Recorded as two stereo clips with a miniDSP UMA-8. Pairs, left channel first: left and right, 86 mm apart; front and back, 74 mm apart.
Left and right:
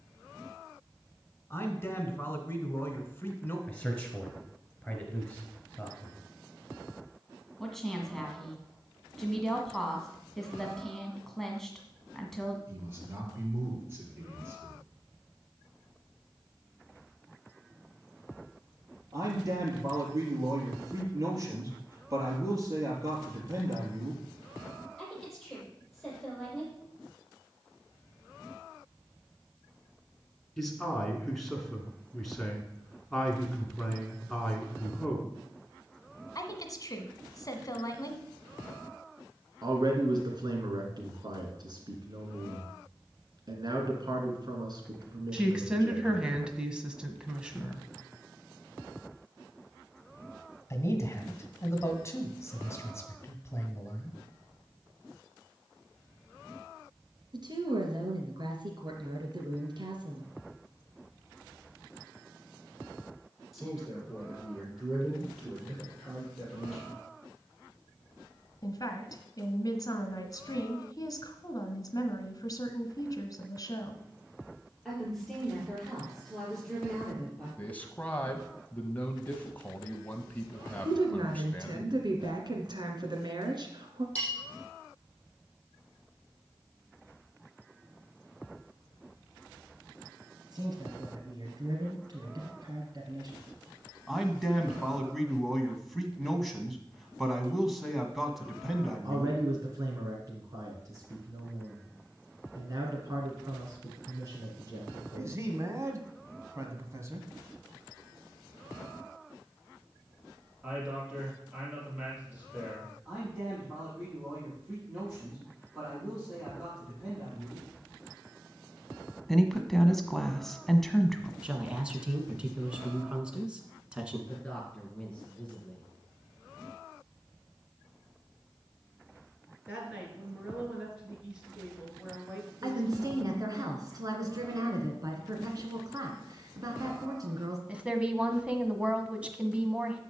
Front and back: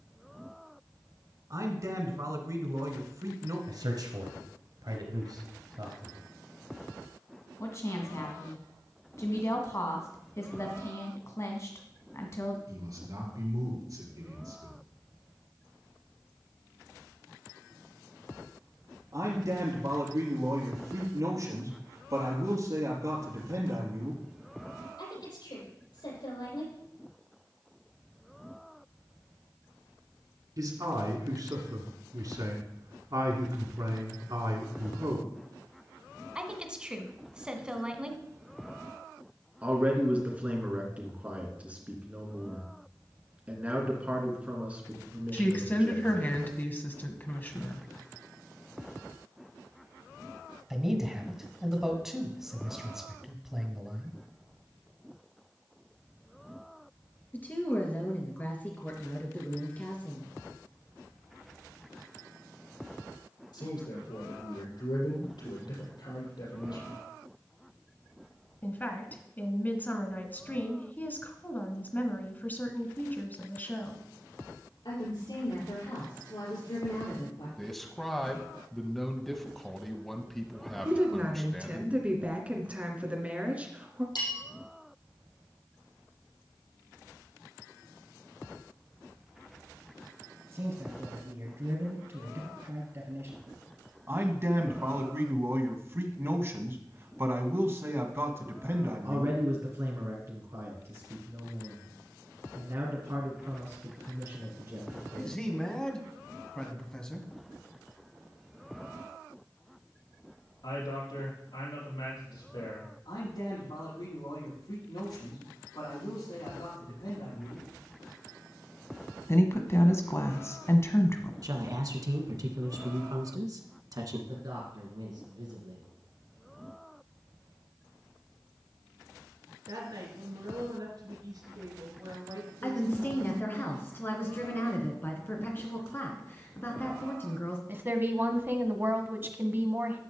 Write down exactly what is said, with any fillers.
I'm damned if I'll agree to all your freak no- I searched for it. Pried it loose. Doctor. What chance have we? Jimmy Dale paused, his left hand clenched until... He must not be moved, said Gideon Spilett. I'm damned if I'll agree to all your freak notions, but I will say I've got to depend on you. I think it's true, said Phil Langley. Is I who suffer, we say, I who complain, I who hope. I think it's true, said Phil Langley. Already was the flame erect and quiet to speak no more, and now departed from us with permission. She extended her hand to the assistant commissioner. I need to have it, and the boat too, said Mister Inspector, playing the line. The two were alone in the grassy courtyard of the ruined castle. Seems therefore that we are driven to a different kind of definition. In fact, in Midsummer Night's Dream, he has called on his memory for certain features of the show. I've been staying at their house till I was driven out of it by... They ascribe the known difficulty one people have you to understand. You did not intend to be back in time for the marriage? Or... Seems therefore that we are driven to a different kind of definition. I'm damned if I'll agree to all your freak notions, but I will say I've got to depend on you. Already was the flame erect and quiet to speak no more, and now departed from us with permission of the judge. Is he mad? Cried the professor. Aye, Doctor, I'm not the man to despair. I'm damned if I'll agree to all your freak notions, but I will say I've got to depend on you. Then he put down his glass and turned to her. Shall I ascertain particulars for you, Constance? Touching the doctor winced visibly. That night, when Marilla went up to the east gable, where a white... I've been staying at their house till I was driven out of it by the perpetual clack about that Thornton girl's... If there be one thing in the world which can be more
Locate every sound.
1.5 s a man speaking: 150° left, 2 m
3.7 s a man speaking: 165° left, 3 m
7.6 s a woman speaking: 5° left, 1.8 m
12.7 s a man speaking: 150° right, 4 m
19.1 s a man speaking: 140° right, 4 m
25.0 s a woman speaking: 5° left, 6.5 m
30.6 s a man speaking: 175° left, 2.5 m
36.4 s a woman speaking: 110° left, 1.5 m
39.6 s a man speaking: 110° right, 3 m
45.3 s a woman speaking: 20° right, 1.5 m
50.7 s a man speaking: 100° left, 1.9 m
57.3 s a woman speaking: 65° right, 2.5 m
63.5 s a man speaking: straight ahead, 6 m
68.6 s a woman speaking: 60° left, 1.7 m
74.8 s a woman speaking: straight ahead, 5 m
77.6 s a man speaking: 80° left, 1.0 m
80.8 s a woman speaking: 110° right, 2 m
84.2 s a bell: 15° left, 7 m
90.5 s a man speaking: 125° right, 4 m
94.1 s a man speaking: straight behind, 1.6 m
99.0 s a man speaking: 135° right, 3 m
105.2 s a man speaking: 70° right, 1.9 m
110.6 s a man speaking: 15° right, 7 m
113.0 s a man speaking: 5° right, 7.5 m
119.3 s a woman speaking: 5° left, 1.1 m
121.4 s a woman speaking: 165° right, 2.0 m
124.3 s a man speaking: 165° left, 3.5 m
129.7 s a woman speaking: 165° right, 3 m
132.6 s a woman speaking: 55° right, 3 m
137.7 s a woman speaking: 155° right, 1.5 m